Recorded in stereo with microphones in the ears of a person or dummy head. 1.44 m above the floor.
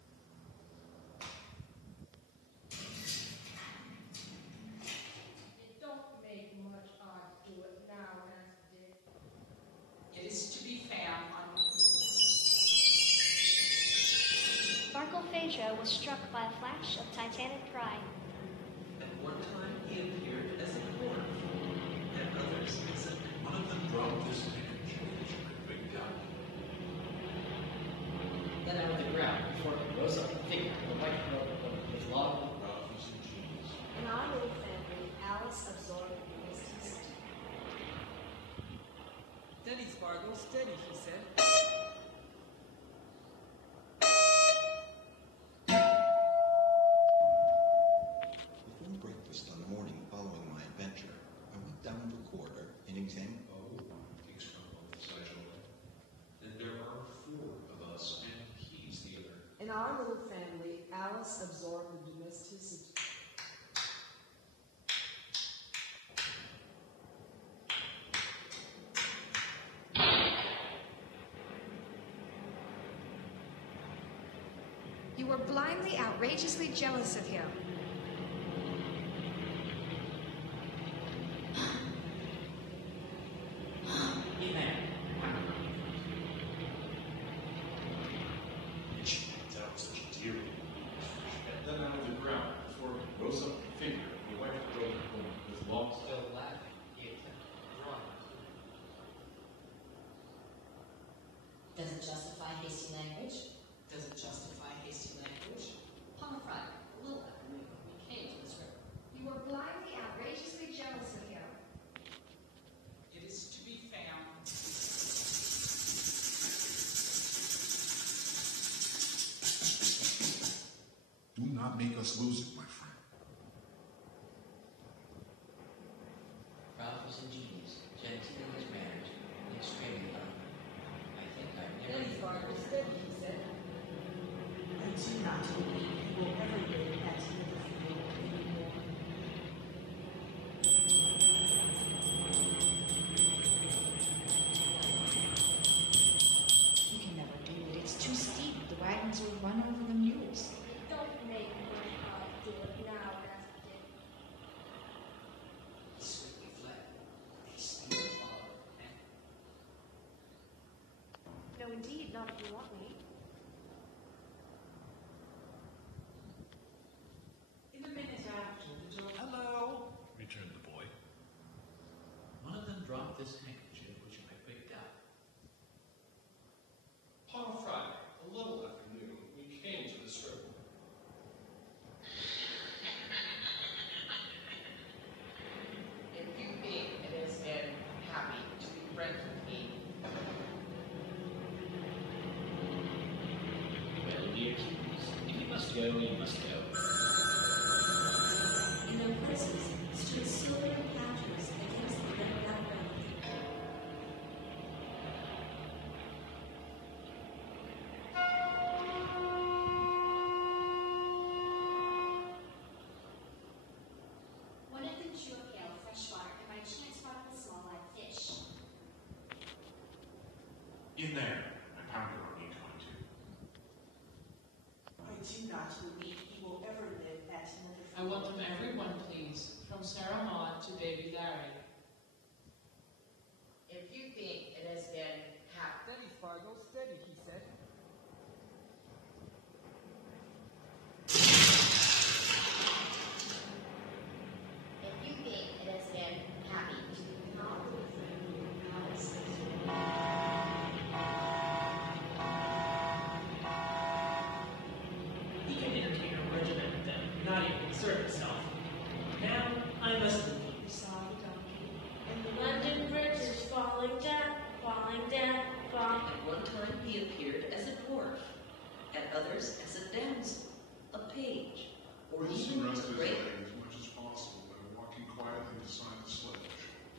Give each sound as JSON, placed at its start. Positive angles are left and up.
{"t": 1.2, "sound": "a crack", "side_deg": -35, "distance_m": 1.0}
{"t": 2.7, "sound": "keys jangling", "side_deg": 75, "distance_m": 3.0}
{"t": 5.6, "sound": "a woman speaking", "side_deg": 65, "distance_m": 1.3}
{"t": 10.1, "sound": "a woman speaking", "side_deg": 80, "distance_m": 2.5}
{"t": 11.6, "sound": "a chime", "side_deg": 50, "distance_m": 1.8}
{"t": 14.9, "sound": "a woman speaking", "side_deg": 5, "distance_m": 0.6}
{"t": 19.0, "sound": "a woman speaking", "side_deg": 85, "distance_m": 2.5}
{"t": 23.4, "sound": "a man speaking", "side_deg": 80, "distance_m": 2.0}
{"t": 28.6, "sound": "a man speaking", "side_deg": 50, "distance_m": 1.7}
{"t": 32.6, "sound": "a man speaking", "side_deg": 50, "distance_m": 1.2}
{"t": 34.0, "sound": "a woman speaking", "side_deg": -10, "distance_m": 0.9}
{"t": 39.6, "sound": "a man speaking", "side_deg": -60, "distance_m": 0.7}
{"t": 41.4, "sound": "a doorbell", "side_deg": 65, "distance_m": 0.6}
{"t": 45.7, "sound": "a guitar", "side_deg": 35, "distance_m": 2.5}
{"t": 48.6, "sound": "a man speaking", "side_deg": -35, "distance_m": 0.7}
{"t": 53.5, "sound": "a man speaking", "side_deg": 60, "distance_m": 2.5}
{"t": 59.6, "sound": "a woman speaking", "side_deg": -15, "distance_m": 0.6}
{"t": 63.0, "sound": "a clap", "side_deg": 65, "distance_m": 1.8}
{"t": 70.0, "sound": "a gunshot", "side_deg": -30, "distance_m": 1.7}
{"t": 75.2, "sound": "a woman speaking", "side_deg": 70, "distance_m": 0.5}
{"t": 81.5, "sound": "a gasp", "side_deg": 40, "distance_m": 2.5}
{"t": 84.4, "sound": "a man speaking", "side_deg": -45, "distance_m": 0.8}
{"t": 89.0, "sound": "a man speaking", "side_deg": 35, "distance_m": 1.4}
{"t": 91.6, "sound": "a man speaking", "side_deg": 70, "distance_m": 2.5}
{"t": 95.9, "sound": "a man speaking", "side_deg": 30, "distance_m": 1.7}
{"t": 101.8, "sound": "a woman speaking", "side_deg": -25, "distance_m": 1.6}
{"t": 103.9, "sound": "a woman speaking", "side_deg": 75, "distance_m": 2.5}
{"t": 106.2, "sound": "a man speaking", "side_deg": -50, "distance_m": 1.0}
{"t": 109.1, "sound": "a woman speaking", "side_deg": 80, "distance_m": 3.0}
{"t": 113.1, "sound": "a woman speaking", "side_deg": 85, "distance_m": 2.0}
{"t": 114.5, "sound": "writing", "side_deg": -55, "distance_m": 0.8}
{"t": 121.4, "sound": "a man speaking", "side_deg": -60, "distance_m": 0.7}
{"t": 126.8, "sound": "a man speaking", "side_deg": 25, "distance_m": 1.8}
{"t": 131.9, "sound": "a man speaking", "side_deg": -15, "distance_m": 1.0}
{"t": 134.8, "sound": "a woman speaking", "side_deg": 65, "distance_m": 0.7}
{"t": 140.6, "sound": "a bell", "side_deg": -55, "distance_m": 1.0}
{"t": 146.9, "sound": "a woman speaking", "side_deg": -45, "distance_m": 0.7}
{"t": 150.7, "sound": "a woman speaking", "side_deg": 45, "distance_m": 1.1}
{"t": 155.9, "sound": "a man speaking", "side_deg": 80, "distance_m": 2.5}
{"t": 157.9, "sound": "a guitar", "side_deg": -50, "distance_m": 1.0}
{"t": 161.6, "sound": "a woman speaking", "side_deg": 15, "distance_m": 0.6}
{"t": 167.7, "sound": "a woman speaking", "side_deg": 50, "distance_m": 1.8}
{"t": 169.2, "sound": "a man speaking", "side_deg": 45, "distance_m": 0.6}
{"t": 172.4, "sound": "a man speaking", "side_deg": -65, "distance_m": 1.1}
{"t": 177.3, "sound": "a man speaking", "side_deg": 55, "distance_m": 3.0}
{"t": 182.0, "sound": "laughter", "side_deg": -5, "distance_m": 1.0}
{"t": 186.1, "sound": "a woman speaking", "side_deg": 5, "distance_m": 1.4}
{"t": 190.0, "sound": "a gunshot", "side_deg": 25, "distance_m": 1.7}
{"t": 194.0, "sound": "a man speaking", "side_deg": -30, "distance_m": 0.9}
{"t": 196.7, "sound": "a phone ringing", "side_deg": 15, "distance_m": 0.8}
{"t": 198.9, "sound": "a woman speaking", "side_deg": 85, "distance_m": 2.5}
{"t": 203.2, "sound": "a piano", "side_deg": 0, "distance_m": 1.7}
{"t": 208.1, "sound": "a flute", "side_deg": 55, "distance_m": 2.0}
{"t": 214.7, "sound": "a woman speaking", "side_deg": 40, "distance_m": 1.4}
{"t": 221.0, "sound": "a man speaking", "side_deg": 25, "distance_m": 1.9}
{"t": 225.0, "sound": "a woman speaking", "side_deg": 40, "distance_m": 1.4}
{"t": 227.9, "sound": "a woman speaking", "side_deg": 75, "distance_m": 2.0}
{"t": 233.7, "sound": "a woman speaking", "side_deg": 75, "distance_m": 3.0}
{"t": 235.9, "sound": "a man speaking", "side_deg": -15, "distance_m": 0.5}
{"t": 241.1, "sound": "crumpling", "side_deg": -75, "distance_m": 1.0}
{"t": 244.8, "sound": "a woman speaking", "side_deg": -25, "distance_m": 0.9}
{"t": 247.2, "sound": "a woman speaking", "side_deg": -40, "distance_m": 1.3}
{"t": 249.7, "sound": "a buzzer", "side_deg": -10, "distance_m": 0.6}
{"t": 255.5, "sound": "a woman speaking", "side_deg": 70, "distance_m": 2.0}
{"t": 260.6, "sound": "a woman speaking", "side_deg": 55, "distance_m": 0.9}
{"t": 262.3, "sound": "singing", "side_deg": 40, "distance_m": 0.9}
{"t": 266.1, "sound": "a woman speaking", "side_deg": 50, "distance_m": 1.9}
{"t": 272.2, "sound": "a man speaking", "side_deg": 80, "distance_m": 2.0}